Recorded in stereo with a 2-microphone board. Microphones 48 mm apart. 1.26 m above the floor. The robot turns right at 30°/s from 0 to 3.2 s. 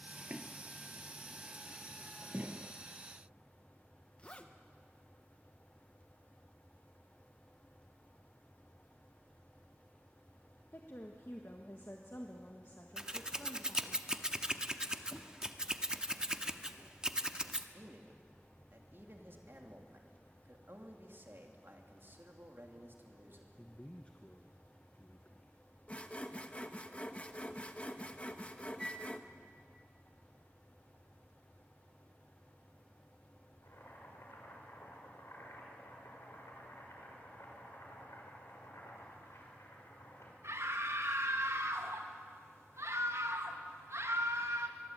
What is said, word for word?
Victor and Hugo has said something on the subject with some time. He knew that even his animal right could only be saved by a considerable readiness to lose it. In these clothes,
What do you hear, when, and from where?
0.1 s footsteps: 20° right (ahead or behind), 1.4 m; by 2.7 s 35° right (ahead or behind), 1.4 m
4.2 s a zipper: 25° left (ahead or behind), 1.3 m
10.7 s a woman speaking: 55° left (ahead or behind), 1.6 m
13.0 s scissors: 15° right (ahead or behind), 0.9 m
17.7 s a man speaking: 50° right (ahead or behind), 3 m
23.6 s a man speaking: 25° left (ahead or behind), 1.2 m
25.9 s sawing: 30° left (ahead or behind), 1.0 m
28.8 s a flute: 5° left (ahead or behind), 4 m
33.6 s boiling: 85° left, 5.5 m
40.4 s a scream: 75° right (ahead or behind), 2.5 m